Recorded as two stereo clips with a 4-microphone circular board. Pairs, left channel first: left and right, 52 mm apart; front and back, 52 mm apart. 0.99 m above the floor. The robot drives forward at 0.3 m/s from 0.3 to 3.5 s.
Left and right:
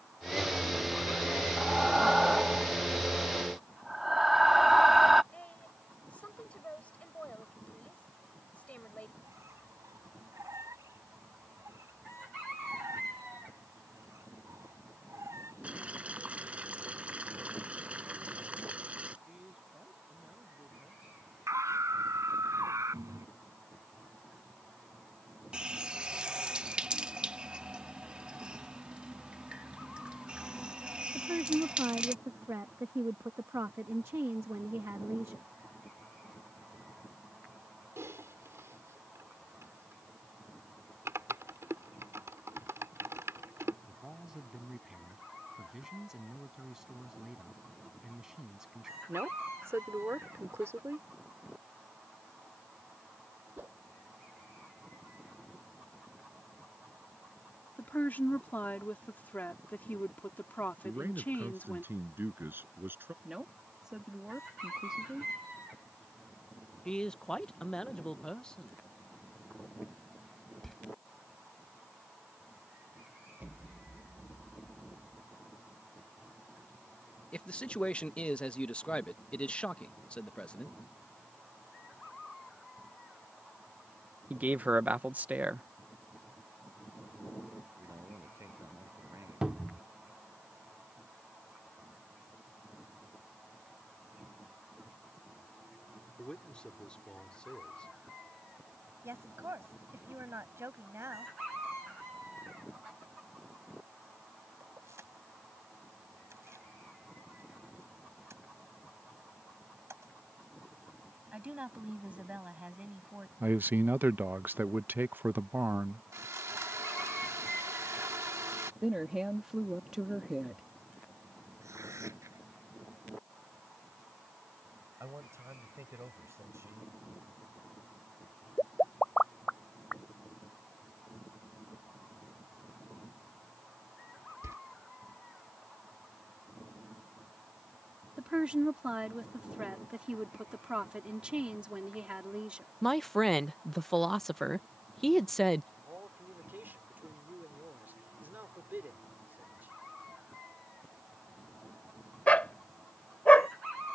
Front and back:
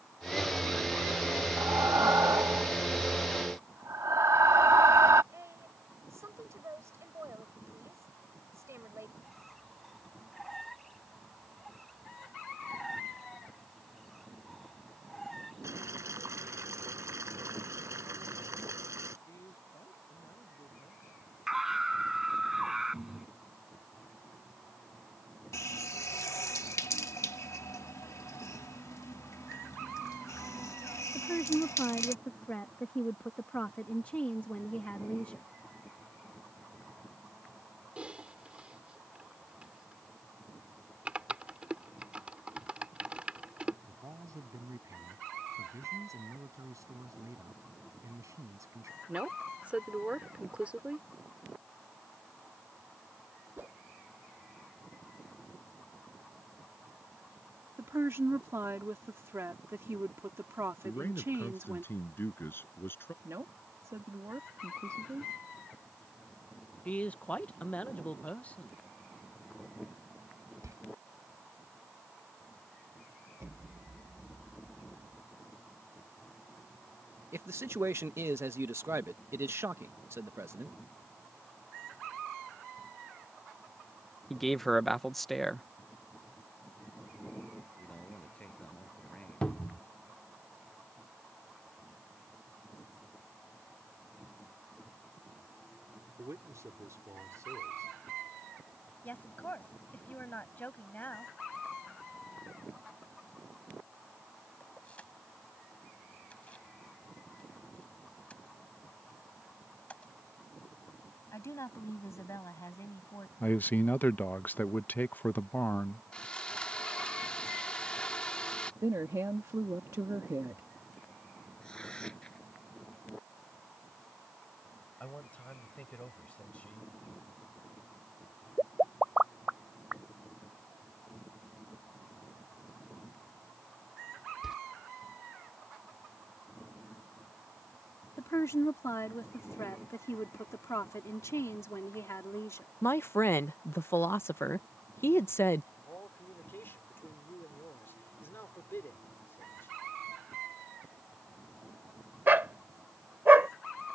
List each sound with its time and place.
1.6 s breathing: 175° right
5.3 s a woman speaking: 150° left
9.2 s a squeak: 90° right
15.6 s boiling: 155° right
19.3 s a man speaking: 25° right
21.5 s a scream: 100° right
25.5 s a running tap: 20° right
31.1 s a woman speaking: 60° right
38.0 s typing on a keyboard: 115° right
43.9 s a man speaking: 170° right
49.1 s a woman speaking: 115° right
53.6 s a whoosh: 135° right
57.8 s a woman speaking: 145° left
60.8 s a man speaking: 45° right
63.2 s a woman speaking: 170° right
66.8 s a man speaking: 30° left
70.6 s a door slam: 170° left
73.4 s an explosion: 145° right
77.3 s a man speaking: 150° left
84.3 s a man speaking: 80° right
87.8 s a man speaking: 70° right
89.4 s a cupboard door: 45° right
96.2 s a man speaking: 160° left
99.0 s a woman speaking: 60° right
104.6 s keys jangling: 65° right
111.3 s a woman speaking: 25° right
113.4 s a man speaking: 45° right
116.1 s sawing: 70° right
118.8 s a woman speaking: 170° right
121.6 s tearing paper: 75° right
125.0 s a man speaking: 65° right
128.6 s a pop: 145° left
134.4 s a door slam: 100° right
138.2 s a woman speaking: 20° right
142.8 s a man speaking: 10° left
145.8 s a man speaking: 45° right
152.3 s a dog barking: 145° left